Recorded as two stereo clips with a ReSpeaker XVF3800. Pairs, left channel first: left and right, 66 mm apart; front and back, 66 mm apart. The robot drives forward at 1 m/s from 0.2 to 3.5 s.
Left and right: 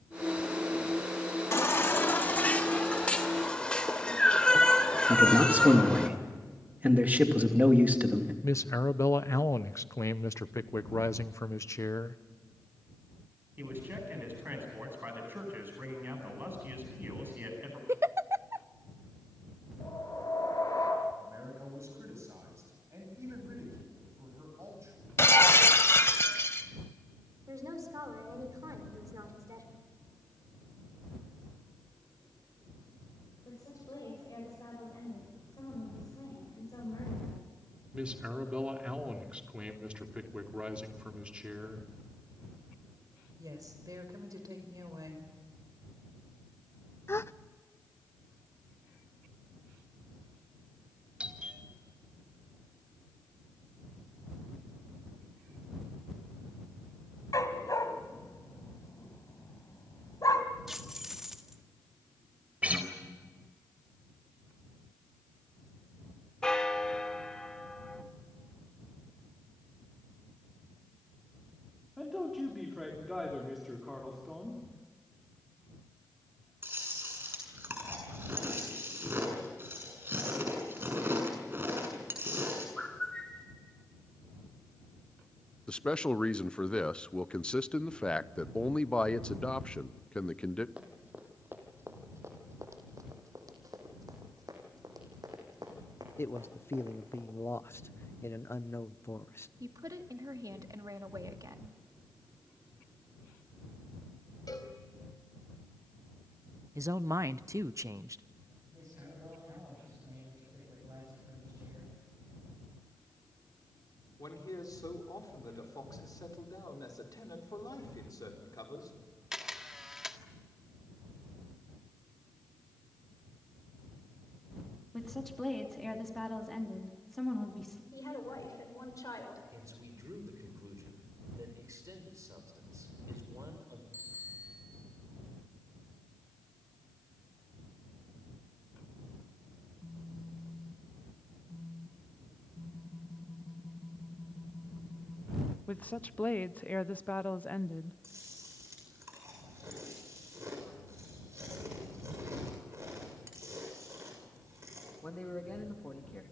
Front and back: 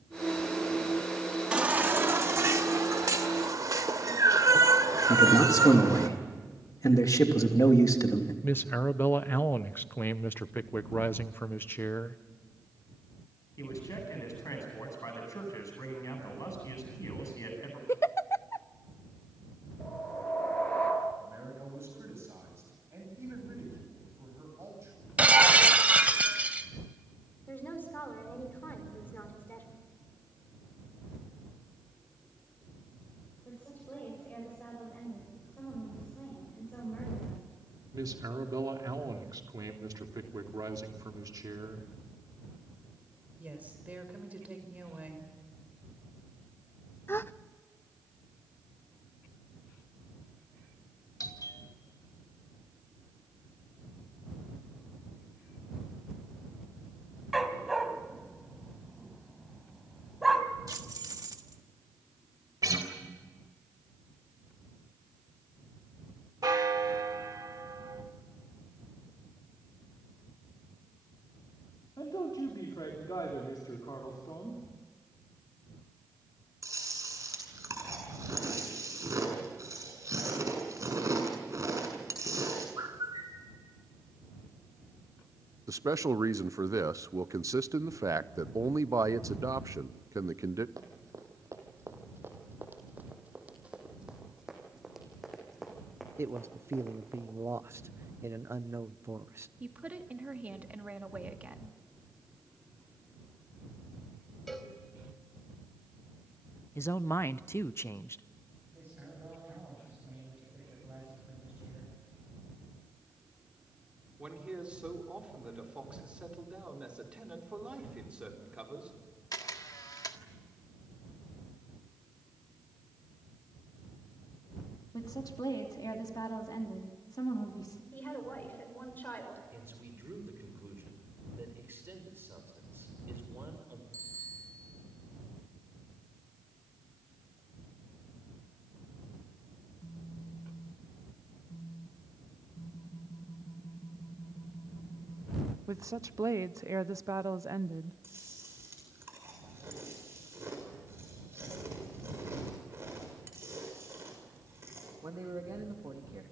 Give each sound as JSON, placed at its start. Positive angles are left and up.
{"t": 1.5, "sound": "a baby crying", "azimuth_deg": 110, "distance_m": 1.1}
{"t": 5.1, "sound": "a man speaking", "azimuth_deg": -25, "distance_m": 3.0}
{"t": 8.4, "sound": "a man speaking", "azimuth_deg": 50, "distance_m": 1.0}
{"t": 13.6, "sound": "a man speaking", "azimuth_deg": -35, "distance_m": 9.5}
{"t": 17.9, "sound": "a giggle", "azimuth_deg": -45, "distance_m": 0.5}
{"t": 19.8, "sound": "a whoosh", "azimuth_deg": 70, "distance_m": 5.5}
{"t": 21.2, "sound": "a man speaking", "azimuth_deg": -135, "distance_m": 9.5}
{"t": 25.2, "sound": "breaking glass", "azimuth_deg": 120, "distance_m": 1.7}
{"t": 27.5, "sound": "a woman speaking", "azimuth_deg": -60, "distance_m": 5.5}
{"t": 33.5, "sound": "a woman speaking", "azimuth_deg": 65, "distance_m": 6.5}
{"t": 37.9, "sound": "a man speaking", "azimuth_deg": -165, "distance_m": 3.0}
{"t": 43.4, "sound": "a woman speaking", "azimuth_deg": -115, "distance_m": 6.0}
{"t": 47.1, "sound": "a gasp", "azimuth_deg": 45, "distance_m": 0.5}
{"t": 51.2, "sound": "a doorbell", "azimuth_deg": -20, "distance_m": 2.5}
{"t": 57.3, "sound": "a dog barking", "azimuth_deg": 90, "distance_m": 2.5}
{"t": 60.7, "sound": "keys jangling", "azimuth_deg": -175, "distance_m": 1.7}
{"t": 62.6, "sound": "a guitar", "azimuth_deg": -160, "distance_m": 4.0}
{"t": 66.4, "sound": "a bell", "azimuth_deg": 170, "distance_m": 2.0}
{"t": 72.0, "sound": "a man speaking", "azimuth_deg": -5, "distance_m": 3.5}
{"t": 76.6, "sound": "chewing", "azimuth_deg": -145, "distance_m": 6.5}
{"t": 82.8, "sound": "a bird", "azimuth_deg": 170, "distance_m": 2.5}
{"t": 85.7, "sound": "a man speaking", "azimuth_deg": 160, "distance_m": 0.7}
{"t": 90.8, "sound": "running footsteps", "azimuth_deg": -160, "distance_m": 3.5}
{"t": 96.2, "sound": "a man speaking", "azimuth_deg": 135, "distance_m": 0.7}
{"t": 99.6, "sound": "a woman speaking", "azimuth_deg": -115, "distance_m": 2.0}
{"t": 104.5, "sound": "a cowbell", "azimuth_deg": 85, "distance_m": 4.0}
{"t": 106.8, "sound": "a man speaking", "azimuth_deg": -50, "distance_m": 0.6}
{"t": 108.7, "sound": "a man speaking", "azimuth_deg": -125, "distance_m": 10.0}
{"t": 114.2, "sound": "a man speaking", "azimuth_deg": 105, "distance_m": 4.5}
{"t": 119.3, "sound": "a camera shutter", "azimuth_deg": -10, "distance_m": 1.7}
{"t": 124.9, "sound": "a woman speaking", "azimuth_deg": 0, "distance_m": 3.0}
{"t": 127.9, "sound": "a woman speaking", "azimuth_deg": 60, "distance_m": 6.5}
{"t": 129.5, "sound": "a man speaking", "azimuth_deg": -130, "distance_m": 6.0}
{"t": 133.9, "sound": "a bicycle bell", "azimuth_deg": -145, "distance_m": 8.0}
{"t": 139.6, "sound": "a phone buzzing", "azimuth_deg": -5, "distance_m": 3.0}
{"t": 145.7, "sound": "a woman speaking", "azimuth_deg": 150, "distance_m": 0.7}
{"t": 148.0, "sound": "chewing", "azimuth_deg": -135, "distance_m": 7.0}
{"t": 155.0, "sound": "a man speaking", "azimuth_deg": 155, "distance_m": 2.0}